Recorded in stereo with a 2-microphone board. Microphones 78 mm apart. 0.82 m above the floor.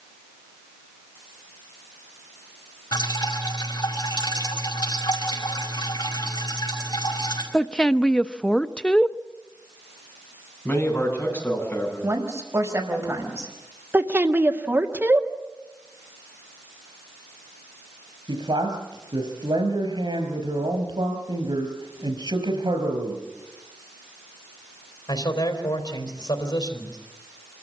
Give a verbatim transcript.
But can we afford to? Many of our textile fabrics. Once or several times. But can we afford to? She clasped the slender hand with her own plump fingers and shook it heartily. I shall therefore change the suppositions.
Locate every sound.
2.9 s dripping: 75° left (ahead or behind), 4.5 m
7.5 s a woman speaking: 10° left (ahead or behind), 0.5 m
10.7 s a man speaking: 30° left (ahead or behind), 8 m
12.0 s a woman speaking: 40° right (ahead or behind), 5 m
13.9 s a woman speaking: 25° right (ahead or behind), 1.7 m
18.3 s a man speaking: 85° right, 4.5 m
25.1 s a man speaking: 75° left (ahead or behind), 3.5 m